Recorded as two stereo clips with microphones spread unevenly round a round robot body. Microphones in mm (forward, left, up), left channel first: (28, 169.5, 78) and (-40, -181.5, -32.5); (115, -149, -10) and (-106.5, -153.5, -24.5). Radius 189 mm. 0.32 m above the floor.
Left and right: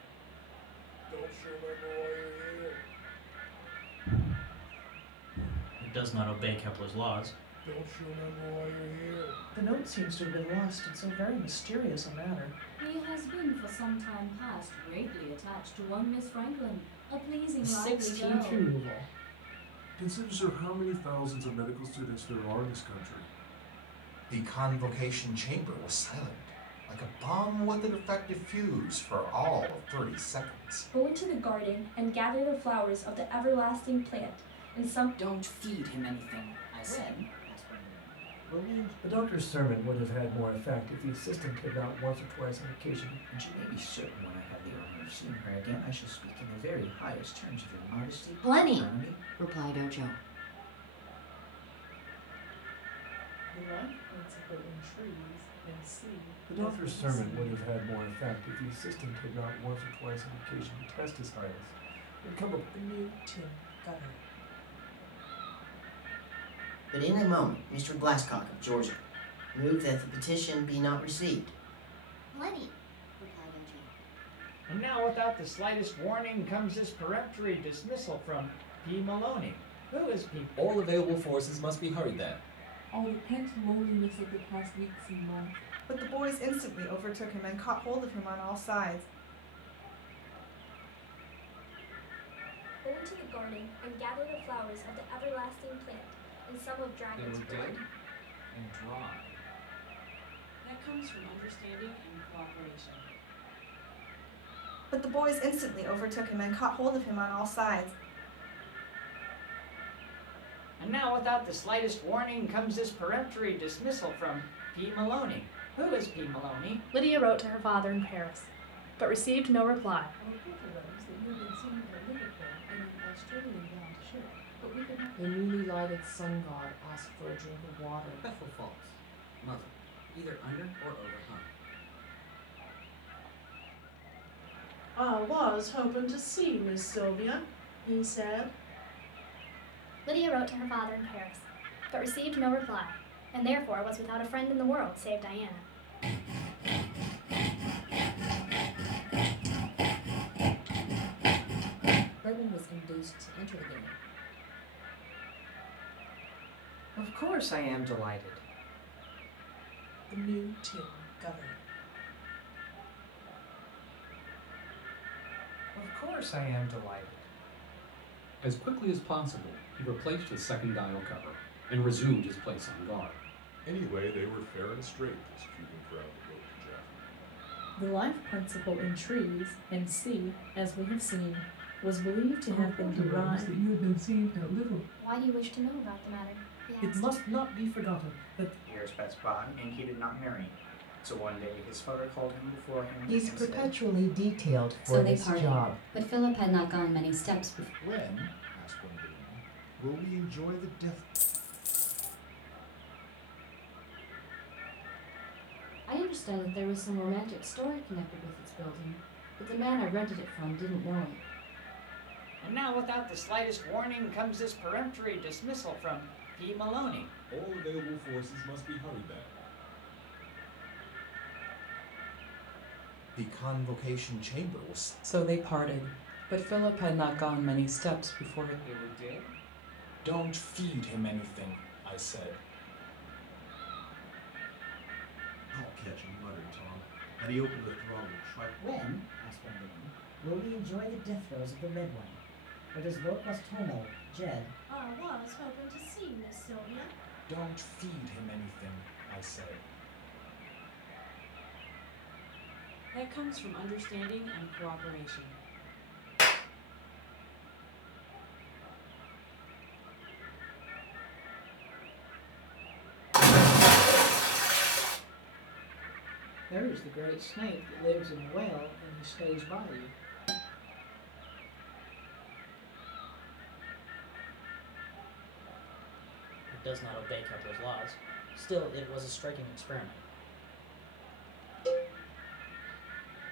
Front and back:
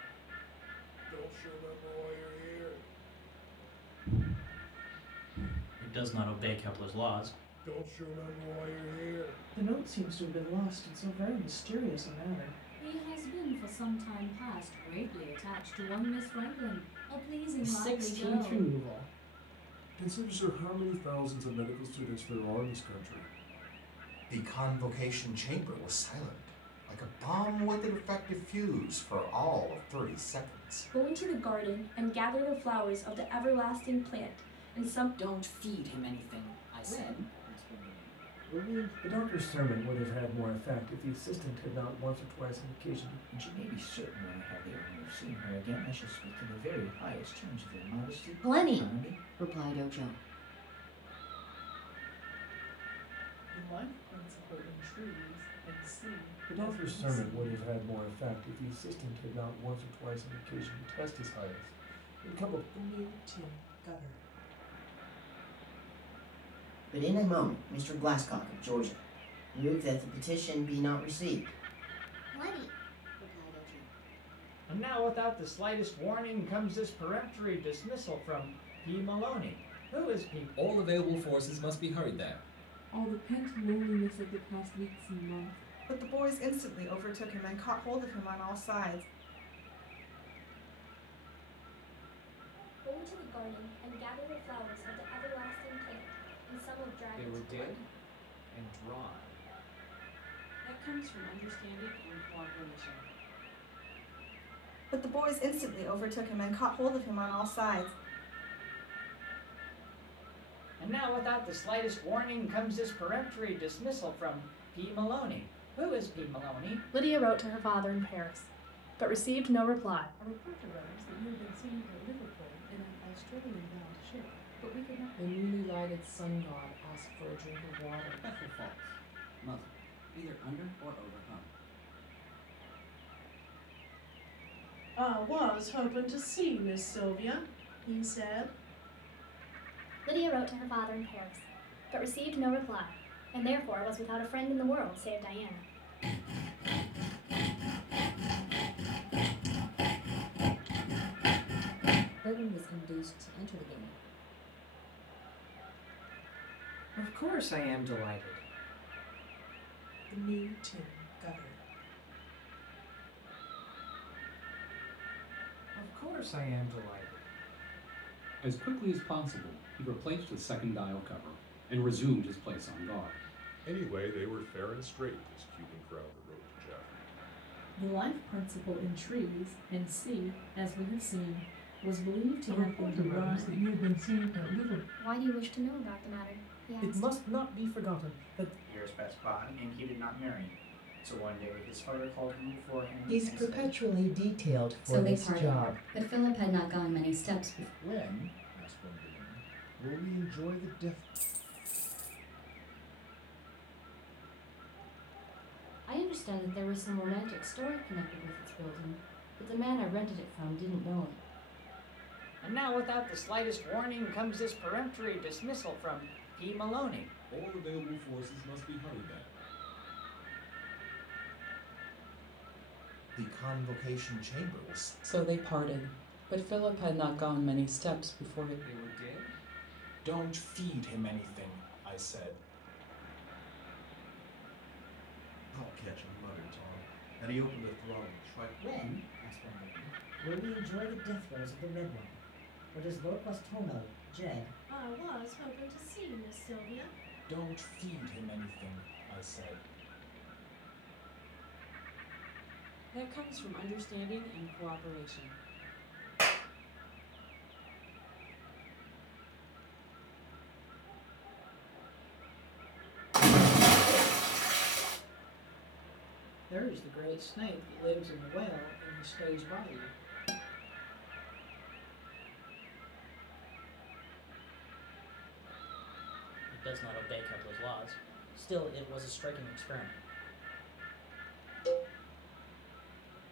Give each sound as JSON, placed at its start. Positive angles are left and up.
{"t": 1.1, "sound": "a man speaking", "azimuth_deg": -15, "distance_m": 2.5}
{"t": 4.1, "sound": "breathing", "azimuth_deg": 175, "distance_m": 1.4}
{"t": 5.8, "sound": "a man speaking", "azimuth_deg": -35, "distance_m": 2.5}
{"t": 7.7, "sound": "a man speaking", "azimuth_deg": -75, "distance_m": 1.5}
{"t": 9.6, "sound": "a woman speaking", "azimuth_deg": 140, "distance_m": 1.8}
{"t": 12.8, "sound": "a woman speaking", "azimuth_deg": -35, "distance_m": 3.0}
{"t": 17.6, "sound": "a man speaking", "azimuth_deg": 100, "distance_m": 1.6}
{"t": 20.0, "sound": "a man speaking", "azimuth_deg": -45, "distance_m": 2.5}
{"t": 24.3, "sound": "a man speaking", "azimuth_deg": -45, "distance_m": 2.0}
{"t": 30.9, "sound": "a woman speaking", "azimuth_deg": 0, "distance_m": 2.0}
{"t": 35.2, "sound": "a man speaking", "azimuth_deg": -10, "distance_m": 3.5}
{"t": 36.9, "sound": "a man speaking", "azimuth_deg": 140, "distance_m": 1.5}
{"t": 39.0, "sound": "a man speaking", "azimuth_deg": 20, "distance_m": 1.6}
{"t": 43.3, "sound": "a man speaking", "azimuth_deg": 125, "distance_m": 1.8}
{"t": 48.4, "sound": "a woman speaking", "azimuth_deg": 70, "distance_m": 1.0}
{"t": 53.5, "sound": "a woman speaking", "azimuth_deg": -5, "distance_m": 2.5}
{"t": 56.5, "sound": "a man speaking", "azimuth_deg": -135, "distance_m": 1.5}
{"t": 62.7, "sound": "a woman speaking", "azimuth_deg": 115, "distance_m": 1.8}
{"t": 66.9, "sound": "a man speaking", "azimuth_deg": 110, "distance_m": 1.5}
{"t": 72.3, "sound": "a woman speaking", "azimuth_deg": -30, "distance_m": 2.0}
{"t": 74.7, "sound": "a man speaking", "azimuth_deg": 0, "distance_m": 0.9}
{"t": 80.6, "sound": "a man speaking", "azimuth_deg": -20, "distance_m": 1.2}
{"t": 82.9, "sound": "a woman speaking", "azimuth_deg": -10, "distance_m": 2.0}
{"t": 85.9, "sound": "a woman speaking", "azimuth_deg": -25, "distance_m": 1.4}
{"t": 92.8, "sound": "a woman speaking", "azimuth_deg": 70, "distance_m": 1.4}
{"t": 97.2, "sound": "a man speaking", "azimuth_deg": -30, "distance_m": 2.5}
{"t": 100.6, "sound": "a woman speaking", "azimuth_deg": -15, "distance_m": 3.5}
{"t": 104.9, "sound": "a woman speaking", "azimuth_deg": -45, "distance_m": 1.5}
{"t": 110.8, "sound": "a man speaking", "azimuth_deg": 65, "distance_m": 1.5}
{"t": 116.9, "sound": "a woman speaking", "azimuth_deg": -65, "distance_m": 0.9}
{"t": 120.2, "sound": "a woman speaking", "azimuth_deg": -55, "distance_m": 1.6}
{"t": 125.2, "sound": "a woman speaking", "azimuth_deg": -30, "distance_m": 0.9}
{"t": 128.2, "sound": "a man speaking", "azimuth_deg": 125, "distance_m": 1.3}
{"t": 135.0, "sound": "a woman speaking", "azimuth_deg": -40, "distance_m": 2.0}
{"t": 140.1, "sound": "a woman speaking", "azimuth_deg": -40, "distance_m": 1.3}
{"t": 146.0, "sound": "sawing", "azimuth_deg": -25, "distance_m": 2.0}
{"t": 152.2, "sound": "a woman speaking", "azimuth_deg": 10, "distance_m": 1.0}
{"t": 157.0, "sound": "a man speaking", "azimuth_deg": -20, "distance_m": 2.5}
{"t": 160.1, "sound": "a woman speaking", "azimuth_deg": -25, "distance_m": 2.5}
{"t": 165.8, "sound": "a man speaking", "azimuth_deg": 100, "distance_m": 1.6}
{"t": 168.4, "sound": "a man speaking", "azimuth_deg": 115, "distance_m": 1.4}
{"t": 173.7, "sound": "a man speaking", "azimuth_deg": -100, "distance_m": 1.3}
{"t": 177.8, "sound": "a woman speaking", "azimuth_deg": 60, "distance_m": 1.4}
{"t": 182.5, "sound": "a woman speaking", "azimuth_deg": -90, "distance_m": 1.8}
{"t": 185.0, "sound": "a woman speaking", "azimuth_deg": -40, "distance_m": 1.6}
{"t": 186.8, "sound": "a man speaking", "azimuth_deg": -110, "distance_m": 1.3}
{"t": 188.7, "sound": "a man speaking", "azimuth_deg": 150, "distance_m": 1.3}
{"t": 193.1, "sound": "a woman speaking", "azimuth_deg": -165, "distance_m": 1.9}
{"t": 194.8, "sound": "a woman speaking", "azimuth_deg": -150, "distance_m": 2.0}
{"t": 197.8, "sound": "a man speaking", "azimuth_deg": 45, "distance_m": 0.9}
{"t": 201.2, "sound": "a dropped coin", "azimuth_deg": 50, "distance_m": 0.7}
{"t": 205.9, "sound": "a woman speaking", "azimuth_deg": -30, "distance_m": 1.0}
{"t": 212.4, "sound": "a man speaking", "azimuth_deg": -65, "distance_m": 1.1}
{"t": 217.3, "sound": "a man speaking", "azimuth_deg": -20, "distance_m": 2.5}
{"t": 223.2, "sound": "a man speaking", "azimuth_deg": 175, "distance_m": 0.8}
{"t": 225.0, "sound": "a woman speaking", "azimuth_deg": -140, "distance_m": 1.1}
{"t": 228.6, "sound": "a man speaking", "azimuth_deg": -45, "distance_m": 2.5}
{"t": 230.1, "sound": "a man speaking", "azimuth_deg": 180, "distance_m": 1.3}
{"t": 235.5, "sound": "a man speaking", "azimuth_deg": -45, "distance_m": 3.0}
{"t": 238.6, "sound": "a man speaking", "azimuth_deg": 5, "distance_m": 2.5}
{"t": 244.7, "sound": "a woman speaking", "azimuth_deg": -35, "distance_m": 3.5}
{"t": 247.3, "sound": "a man speaking", "azimuth_deg": 5, "distance_m": 0.9}
{"t": 252.9, "sound": "a woman speaking", "azimuth_deg": -55, "distance_m": 1.0}
{"t": 256.2, "sound": "a clap", "azimuth_deg": 135, "distance_m": 0.6}
{"t": 263.1, "sound": "a splash", "azimuth_deg": 135, "distance_m": 1.5}
{"t": 266.5, "sound": "a man speaking", "azimuth_deg": -5, "distance_m": 3.5}
{"t": 270.3, "sound": "a guitar", "azimuth_deg": -60, "distance_m": 0.6}
{"t": 276.5, "sound": "a man speaking", "azimuth_deg": -30, "distance_m": 1.0}
{"t": 281.6, "sound": "a cowbell", "azimuth_deg": -15, "distance_m": 3.0}